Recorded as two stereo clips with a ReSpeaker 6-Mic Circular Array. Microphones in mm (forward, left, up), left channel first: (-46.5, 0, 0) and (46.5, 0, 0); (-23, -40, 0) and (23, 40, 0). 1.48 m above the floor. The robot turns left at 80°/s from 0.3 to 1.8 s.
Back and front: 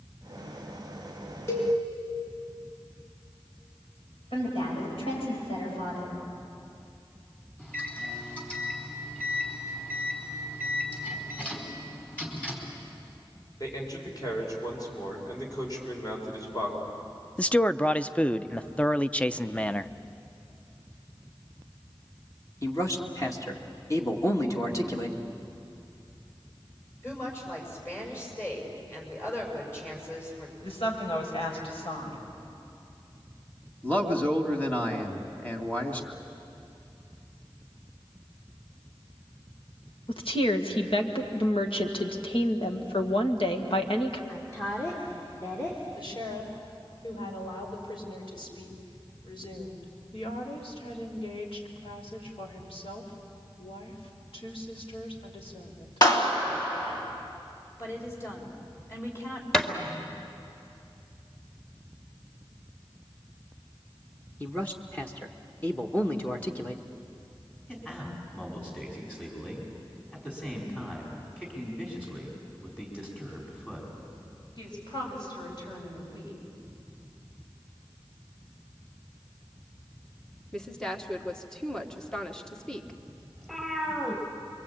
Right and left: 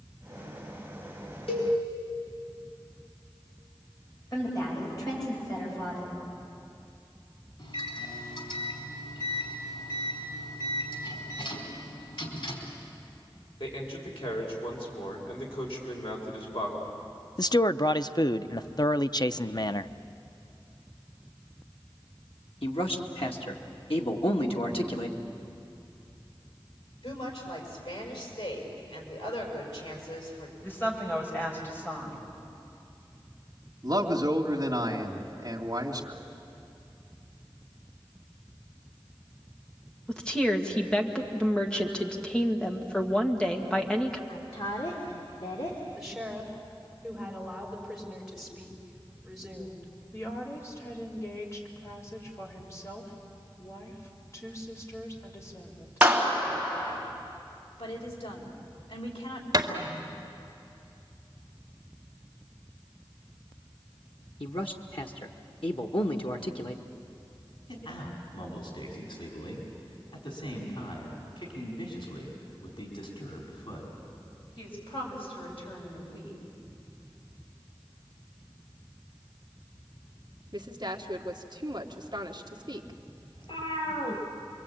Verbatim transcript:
They entered the carriage once more, and the coachman mounted his bottle. The steward brought his food in a thoroughly chastened manner. He rushed past her, able only to articulate, "Too much like Spanish steak and the other good chances for..." It was something I was asked to sign. Love is older than I am, and wiser. With tears, he begged the merchant to detain them for one day by any... I taught it, fed it. The sheriff, who had allowed the prisoner to speak, resumed. The artist had engaged passage for himself, wife, two sisters, and a servant. But it is done, and we can't... He rushed past her, able only to articulate, "Get out," mumbled Stacy sleepily, at the same time kicking viciously with the disturbed foot. He has promised to return in a week. Missus Dashwood was too much astonished to speak. Ow!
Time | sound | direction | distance
1.5 | a cowbell | 120° right | 6.5 m
4.3 | a woman speaking | 170° right | 9 m
7.6 | a microwave | 105° right | 4.5 m
13.6 | a man speaking | 135° right | 5.5 m
17.4 | a man speaking | 110° right | 0.5 m
22.6 | a man speaking | 125° right | 2 m
27.0 | a woman speaking | 120° right | 6.5 m
30.6 | a woman speaking | 175° left | 6.5 m
33.8 | a man speaking | 110° left | 2.5 m
40.1 | a woman speaking | 160° left | 1.9 m
44.3 | a woman speaking | 120° right | 2.5 m
46.0 | a woman speaking | 150° left | 5.5 m
50.1 | a woman speaking | straight behind | 4 m
56.0 | a clap | 135° left | 3.5 m
57.8 | a woman speaking | 120° right | 4.5 m
59.5 | a thud | 100° left | 2 m
64.4 | a man speaking | 105° right | 1.3 m
67.7 | a man speaking | 105° right | 5 m
74.6 | a woman speaking | 145° right | 7.5 m
80.5 | a woman speaking | 95° left | 1.6 m
83.3 | a cat meowing | 95° right | 4.5 m